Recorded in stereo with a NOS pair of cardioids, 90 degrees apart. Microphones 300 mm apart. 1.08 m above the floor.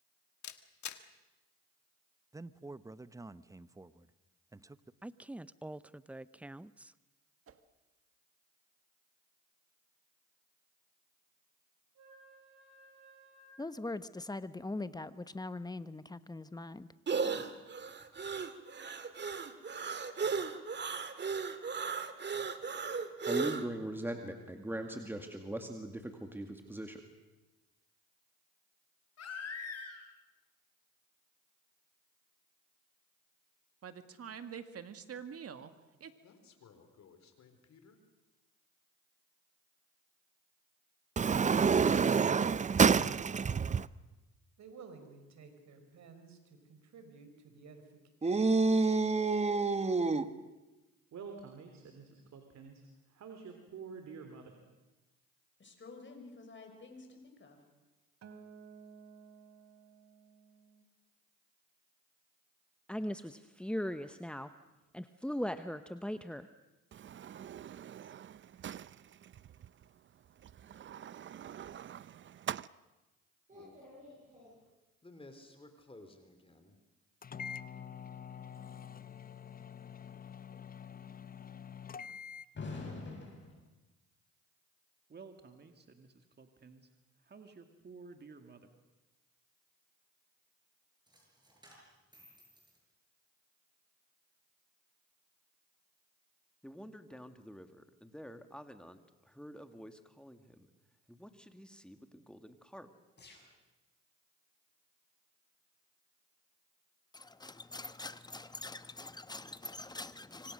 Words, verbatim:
Then poor Brother John came forward and took the... I can't alter the accounts. Those words decided the only doubt which now remained in the captain's mind. A lingering resentment at Graham's suggestion lessened the difficulty of his position. By the time they finished their meal, it... That's where I'll go, exclaimed Peter. They willingly take their pens to contribute to the edification. Ooh! Well, Tommy, said Missus Clubpins, how's your poor dear mother? I strolled in because I had things to think of. Agnes was furious now, and flew at her to bite her. The mists were closing again. Well, Tommy, said Missus Clubpins, how's your poor dear mother? They wandered down to the river, and there Avenant heard a voice calling him, and what should he see but the golden carp?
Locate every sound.
0.4 s a camera shutter: 70° left, 1.5 m
2.3 s a man speaking: 10° right, 0.9 m
5.0 s a woman speaking: 5° right, 0.5 m
7.5 s a whoosh: 50° right, 1.5 m
11.9 s a flute: 65° right, 8.5 m
13.6 s a woman speaking: 15° left, 1.1 m
17.1 s breathing: 35° right, 2 m
23.3 s a man speaking: 5° right, 2 m
29.2 s a baby crying: 55° left, 5 m
33.8 s a woman speaking: 55° right, 2 m
36.2 s a man speaking: 65° left, 4.5 m
41.2 s a sliding door: 25° right, 0.6 m
44.6 s a man speaking: 70° right, 4.5 m
48.2 s a shout: 20° right, 1.5 m
51.1 s a man speaking: 60° right, 3.5 m
55.6 s a woman speaking: 40° left, 6.5 m
58.2 s a guitar: 60° right, 3 m
62.9 s a woman speaking: 5° left, 0.8 m
66.9 s a sliding door: 40° right, 0.5 m
73.5 s a child speaking: 25° right, 10 m
75.0 s a man speaking: 20° left, 3 m
77.2 s a microwave: 30° left, 0.7 m
82.5 s an explosion: 40° left, 8.5 m
85.1 s a man speaking: 35° right, 2.0 m
91.1 s a dropped coin: 15° right, 8 m
96.6 s a man speaking: 5° left, 2.0 m
103.2 s a gunshot: 35° left, 7 m
107.1 s cutlery clinking: 15° left, 0.8 m